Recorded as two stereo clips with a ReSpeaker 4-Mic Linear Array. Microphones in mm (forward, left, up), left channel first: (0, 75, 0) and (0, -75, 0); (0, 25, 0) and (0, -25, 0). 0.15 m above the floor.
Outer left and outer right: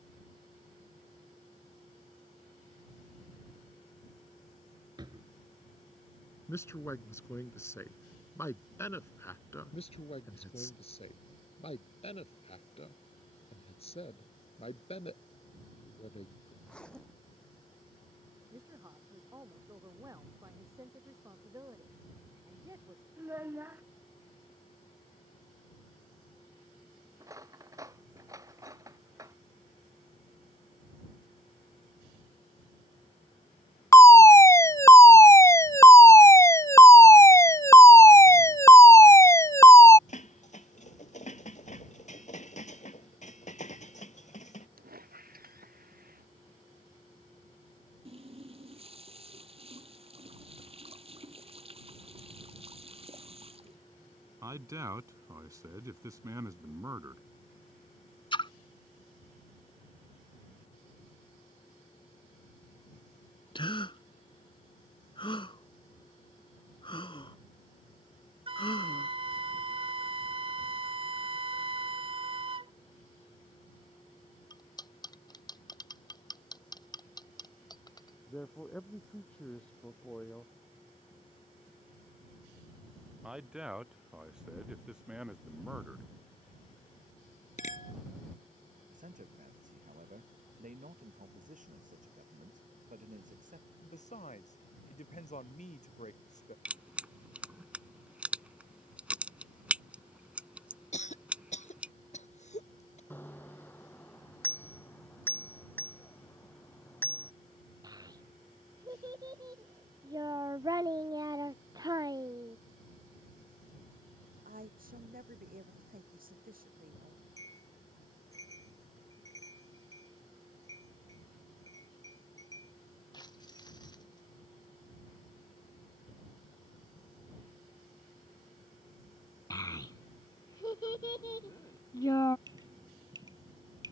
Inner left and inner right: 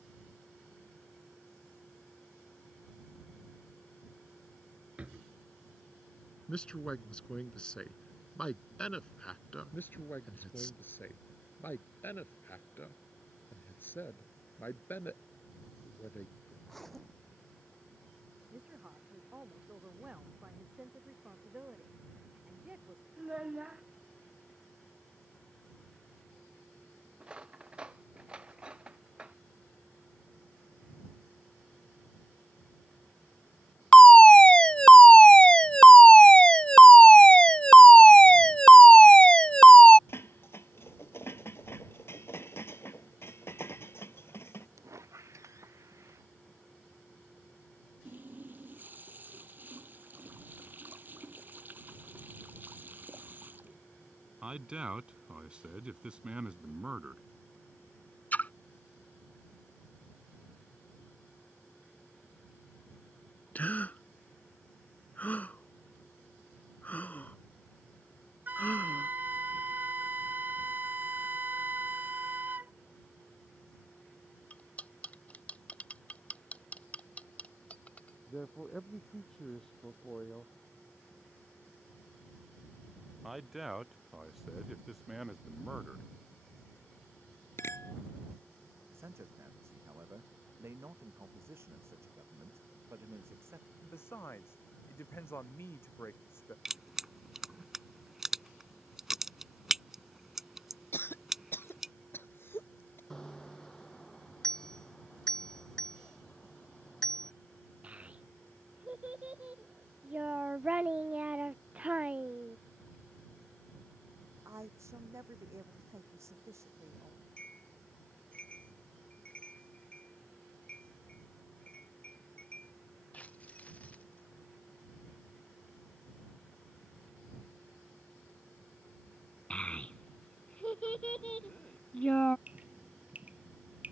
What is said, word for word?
Mister Wegman's going to say, my benefactor. Mister Wegman's going to say, my benefactor. And had said, my bene... Were they... Mister Hodge was almost overwhelmed by his sense of responsibility, and yet was... La la. I doubt, I said, if this man has been murdered. Therefore, every creature is corporeal. I doubt, I said, if this man has been murdered. Centocads, however, lay not in composition of such government, but in its acceptance. Besides, it depends on me to break the spell. You're running out of time. I shall never be able to thank you sufficiently. You're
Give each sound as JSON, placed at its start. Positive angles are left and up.
{"t": 5.0, "sound": "a drawer", "side_deg": -30}
{"t": 6.5, "sound": "a man speaking", "side_deg": 20}
{"t": 9.7, "sound": "a man speaking", "side_deg": 45}
{"t": 16.6, "sound": "a zipper", "side_deg": 5}
{"t": 18.5, "sound": "a woman speaking", "side_deg": -20}
{"t": 23.2, "sound": "a child speaking", "side_deg": -15}
{"t": 27.2, "sound": "cutlery clinking", "side_deg": -20}
{"t": 33.9, "sound": "a fire alarm", "side_deg": 20}
{"t": 40.1, "sound": "dishes clattering", "side_deg": 55}
{"t": 44.8, "sound": "a squeak", "side_deg": -80}
{"t": 48.0, "sound": "a running tap", "side_deg": -40}
{"t": 54.4, "sound": "a man speaking", "side_deg": -20}
{"t": 58.3, "sound": "a splash", "side_deg": 35}
{"t": 63.5, "sound": "a gasp", "side_deg": 35}
{"t": 68.5, "sound": "a flute", "side_deg": -35}
{"t": 74.5, "sound": "cutlery clinking", "side_deg": 30}
{"t": 78.3, "sound": "a man speaking", "side_deg": 10}
{"t": 83.2, "sound": "a man speaking", "side_deg": -5}
{"t": 87.6, "sound": "a clink", "side_deg": 55}
{"t": 88.9, "sound": "a man speaking", "side_deg": -60}
{"t": 93.8, "sound": "a man speaking", "side_deg": 55}
{"t": 96.7, "sound": "crushing", "side_deg": -10}
{"t": 100.9, "sound": "a cough", "side_deg": 50}
{"t": 103.1, "sound": "a bicycle bell", "side_deg": 15}
{"t": 107.8, "sound": "a child speaking", "side_deg": -25}
{"t": 114.5, "sound": "a woman speaking", "side_deg": -70}
{"t": 117.4, "sound": "a bell", "side_deg": 25}
{"t": 123.1, "sound": "keys jangling", "side_deg": 30}
{"t": 129.5, "sound": "a child speaking", "side_deg": 25}
{"t": 132.5, "sound": "dripping", "side_deg": -30}